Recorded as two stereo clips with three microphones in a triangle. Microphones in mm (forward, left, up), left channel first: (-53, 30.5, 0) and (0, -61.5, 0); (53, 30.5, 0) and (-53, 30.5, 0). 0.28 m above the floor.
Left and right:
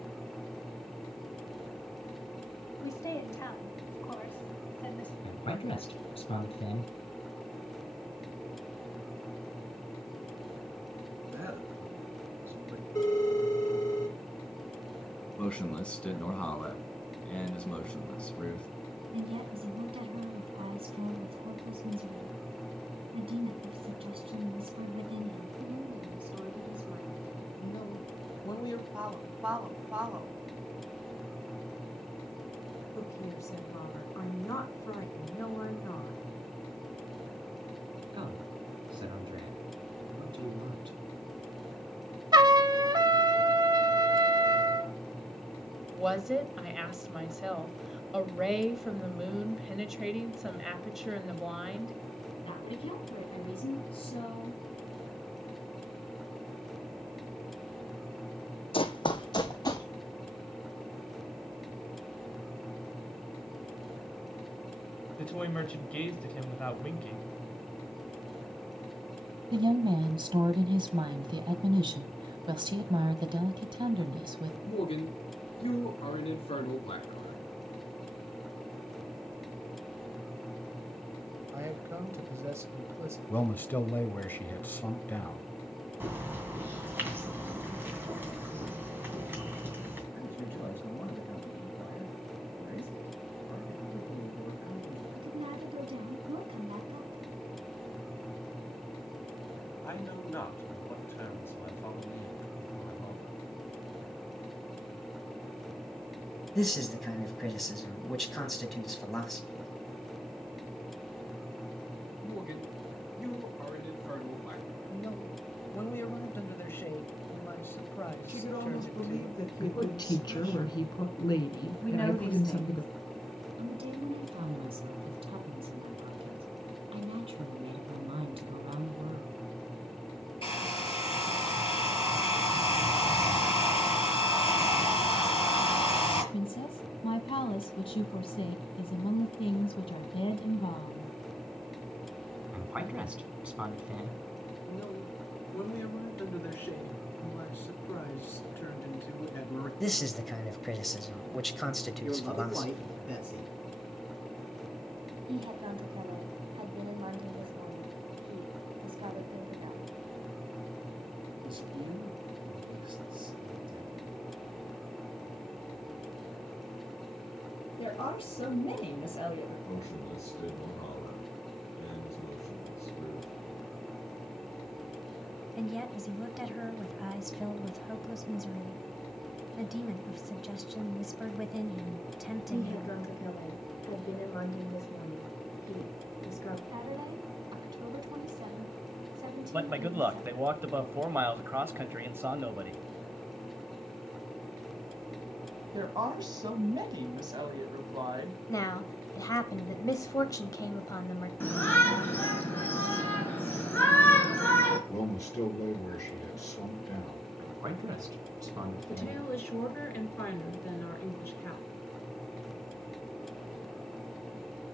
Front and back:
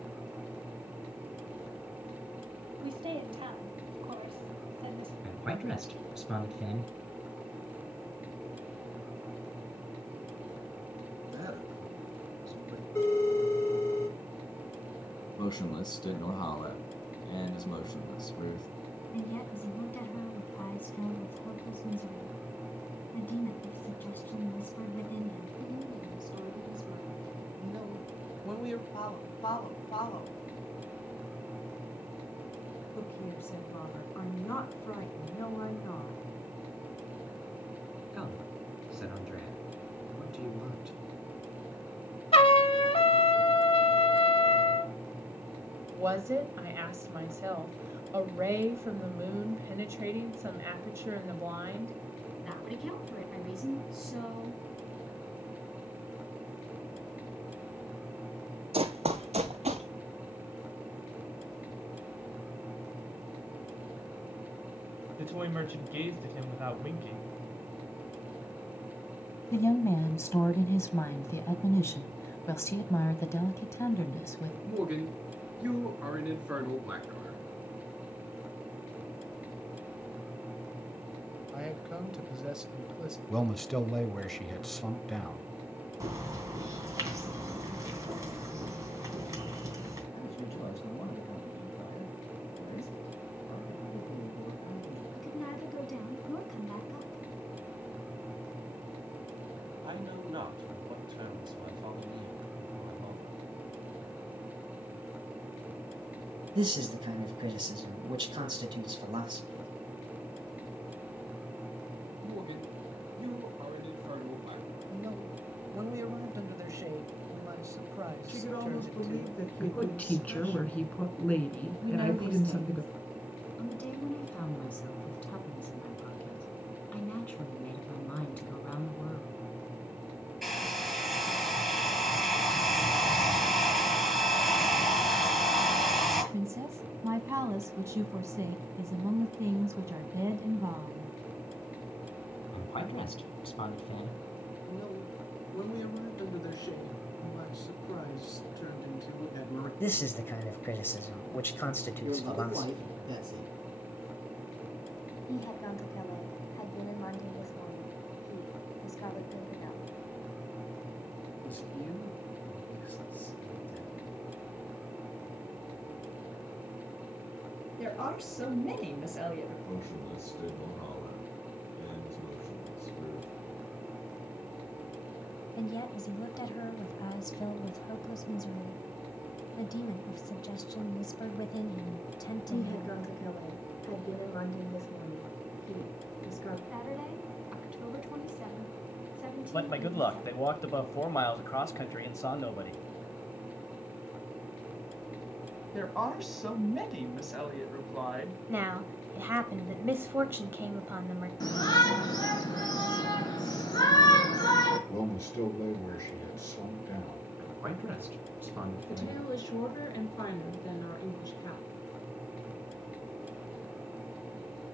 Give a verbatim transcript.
We stay in town, of course, said Mister I'm quite dressed, responded Fanny. Motionless stood Norhala, and as motionless, Ruth. And yet, as he looked at her with eyes filled with hopeless misery, a demon-like suggestion whispered within him. Mm-hmm. Started his mind. No, when we are follow, follow, follow. Look here, said Robert, I'm not frightened. No, I'm not. Come, said Andrea. What do you want? Was it, I asked myself, a ray from the moon penetrating some aperture in the blind? That would account for it, I reasoned. So... The toy merchant gazed at him without winking. The young man snored in his mind the admonition, whilst he admired the delicate tenderness with Morgan, you are an infernal blackguard. I have come to possess implicit. Wilma still lay where she had slumped down. I was rejoiced when one of the company inquired, where is it? For I could hardly believe they were unable to. It could neither go down nor come back up. I know not on what terms my father lived with my mother. This is the kind of criticism which constitutes philosophy. Morgan, you are an infernal blackguard. No, when we arrived under their shade, my surprise she could almost into... believe that he put teacher where he put lady. We know these things. Of... On the day when I found myself with tuppence in my pocket, I naturally made up my mind to go round the world. Princess, my palace, which you forsake, is among the things which are dead and gone. I'm quite dressed, responded Fanny. No, when we arrived under their shade, my surprise turned into admiration. This is the kind of criticism which constitutes Your philosophy. Wife, Betsy. He had gone to Calais, had been in London this morning. He, the Scarlet Pimpernel. Was it you who voiced the skeleton? There are so many, Miss Elliot. Motionless stood Norhala, and as motionless, Ruth. And yet, as he looked at her with eyes filled with hopeless misery, a demon of suggestion whispered within him, tempting him. He had gone to Calais, had been in London this morning. He, the Scarlet. Saturday, October twenty-seventh, seventeen. Like my good luck, they walked above four miles across country and saw nobody. There are so many, Miss Elliot replied. Now, it happened that misfortune came upon the merchant. Wilma still lay where she had slumped down. I'm quite dressed, responded Fanny. The tail is shorter and finer than our English cat.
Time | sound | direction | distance
2.8 | a woman speaking | 170° left | 2 m
5.2 | a man speaking | 95° left | 4.5 m
11.3 | a man speaking | 125° right | 3.5 m
12.9 | a phone ringing | 65° left | 3 m
15.4 | a man speaking | 45° left | 1.9 m
19.1 | a woman speaking | 70° right | 3 m
25.6 | a woman speaking | 135° right | 3.5 m
27.6 | a man speaking | 95° left | 2 m
28.9 | a woman speaking | 15° left | 1.8 m
33.0 | a woman speaking | 65° left | 2.5 m
38.1 | a man speaking | 95° right | 3 m
42.3 | a trumpet | 15° right | 0.8 m
45.9 | a woman speaking | 145° right | 1.2 m
52.4 | a woman speaking | 90° left | 5 m
58.7 | running footsteps | 155° left | 1.1 m
65.2 | a woman speaking | 175° left | 1.4 m
69.5 | a woman speaking | 50° right | 1.3 m
74.6 | a man speaking | 105° left | 2.5 m
81.5 | a man speaking | 100° right | 1.1 m
83.3 | a man speaking | 85° left | 0.9 m
86.0 | a bird | 125° right | 2.5 m
90.1 | a man speaking | 55° left | 2.5 m
95.2 | a woman speaking | 85° right | 2 m
99.8 | a man speaking | straight behind | 2 m
106.5 | a man speaking | 150° right | 2 m
112.2 | a man speaking | 140° right | 2 m
114.9 | a man speaking | 165° left | 1.0 m
118.3 | a woman speaking | 70° left | 3 m
119.6 | a woman speaking | 75° left | 2.5 m
121.8 | a woman speaking | 165° right | 2.5 m
123.6 | a woman speaking | 75° right | 2.5 m
130.4 | a hair dryer | 90° left | 6 m
136.3 | a woman speaking | 120° left | 1.8 m
142.5 | a man speaking | 20° left | 1.9 m
144.6 | a man speaking | 55° left | 3.5 m
149.8 | a man speaking | 35° left | 1.1 m
152.0 | a man speaking | 140° right | 3.5 m
155.3 | a woman speaking | 50° right | 1.7 m
161.4 | a man speaking | 70° right | 1.9 m
167.8 | a woman speaking | 90° left | 5.5 m
169.7 | a man speaking | 65° left | 3 m
175.6 | a woman speaking | 30° left | 1.4 m
182.5 | a woman speaking | 60° left | 3 m
186.7 | a woman speaking | 100° right | 2 m
189.5 | a man speaking | 15° right | 1.1 m
195.7 | a woman speaking | 90° right | 2 m
198.5 | a woman speaking | 130° left | 1.4 m
201.4 | a shout | 50° left | 5 m
204.9 | a man speaking | 65° left | 5 m
207.4 | a man speaking | 110° right | 3 m
208.9 | a woman speaking | 55° left | 4 m